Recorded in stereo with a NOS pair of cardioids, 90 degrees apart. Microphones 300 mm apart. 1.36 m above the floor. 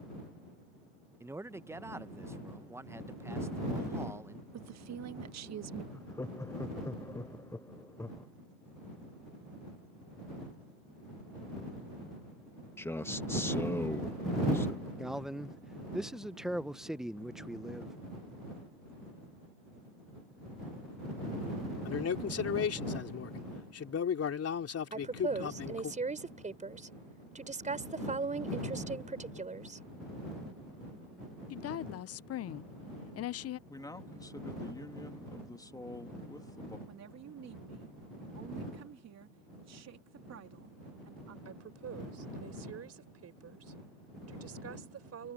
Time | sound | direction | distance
1.2 | a man speaking | 10° right | ?
4.5 | a woman speaking | 60° right | ?
5.9 | laughter | 10° left | ?
12.8 | a man speaking | 10° left | ?
15.0 | a man speaking | straight ahead | ?
21.9 | a man speaking | 55° left | ?
24.9 | a woman speaking | 25° right | ?
31.5 | a woman speaking | 55° left | ?
33.7 | a man speaking | 10° left | ?
36.9 | a woman speaking | 60° right | ?
41.5 | a woman speaking | 55° right | ?